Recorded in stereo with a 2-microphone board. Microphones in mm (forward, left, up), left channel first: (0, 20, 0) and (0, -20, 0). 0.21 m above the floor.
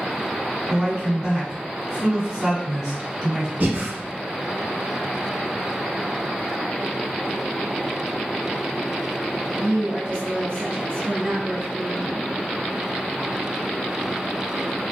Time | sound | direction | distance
0.7 | a man speaking | 20° right (ahead or behind) | 1.9 m
3.6 | breathing | 45° right (ahead or behind) | 1.0 m
9.6 | a woman speaking | 50° right (ahead or behind) | 1.9 m